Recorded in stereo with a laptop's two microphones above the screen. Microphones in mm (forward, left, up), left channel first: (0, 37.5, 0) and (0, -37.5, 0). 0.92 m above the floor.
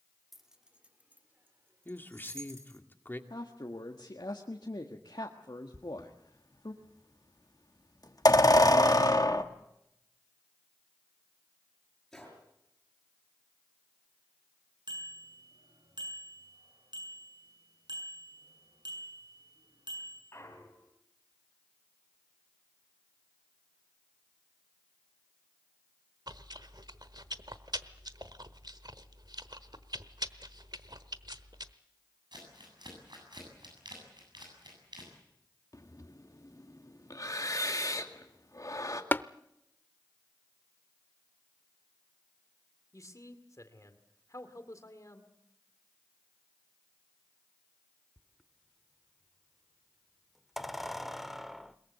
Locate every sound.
0.3 s keys jangling: centre (ahead or behind), 1.6 m; by 2.8 s 40° right (ahead or behind), 3.5 m
1.9 s a man speaking: 30° left (ahead or behind), 2.5 m
3.3 s a man speaking: 70° left (ahead or behind), 1.6 m
5.7 s a squeak: 55° left (ahead or behind), 1.3 m
12.1 s a gunshot: 5° left (ahead or behind), 6.5 m
14.9 s a bicycle bell: 85° right, 6.5 m
20.3 s a clunk: 35° left (ahead or behind), 3 m
26.3 s chewing: 70° right (ahead or behind), 1.1 m
32.3 s crumpling: 80° right, 8 m
35.7 s breathing: 50° left (ahead or behind), 2 m
39.1 s tapping: 25° left (ahead or behind), 0.7 m
42.9 s a man speaking: 45° left (ahead or behind), 2 m
48.2 s a squeak: centre (ahead or behind), 1.1 m